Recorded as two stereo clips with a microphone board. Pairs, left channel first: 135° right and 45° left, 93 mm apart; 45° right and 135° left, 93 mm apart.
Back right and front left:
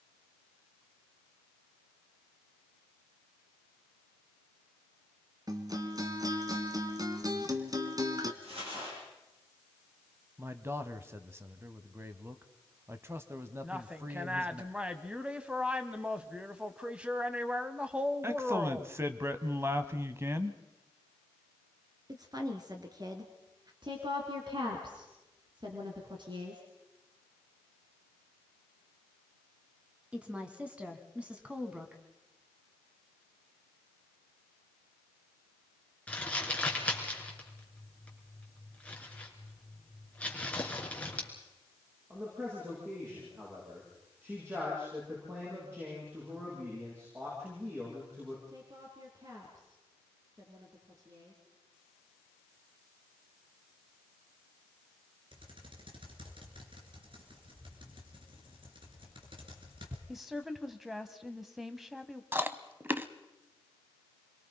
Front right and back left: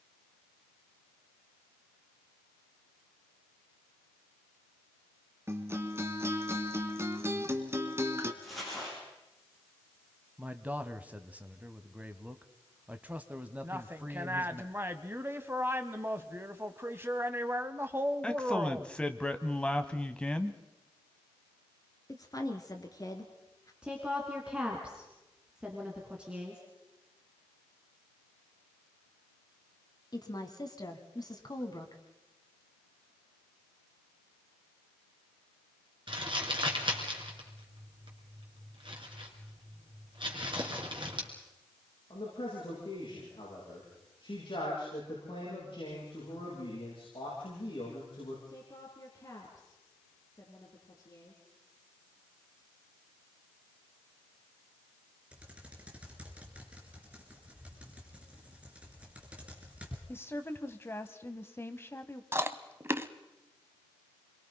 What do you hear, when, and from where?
5.5 s a guitar: 80° left, 1.6 m
8.4 s crumpling: 45° left, 8 m
10.4 s a man speaking: 75° left, 1.1 m
13.6 s a woman speaking: 110° left, 1.1 m
18.2 s a man speaking: 25° left, 1.1 m
22.1 s a woman speaking: 5° left, 2.5 m
23.8 s a woman speaking: 60° left, 2.5 m
30.1 s a woman speaking: 25° right, 2 m
36.1 s crumpling: 150° left, 3 m
42.1 s a man speaking: 15° right, 8.5 m
48.5 s a woman speaking: straight ahead, 3.5 m
55.3 s typing on a keyboard: 60° left, 3.5 m
60.1 s a woman speaking: 40° right, 1.2 m
62.3 s chewing: 95° left, 0.8 m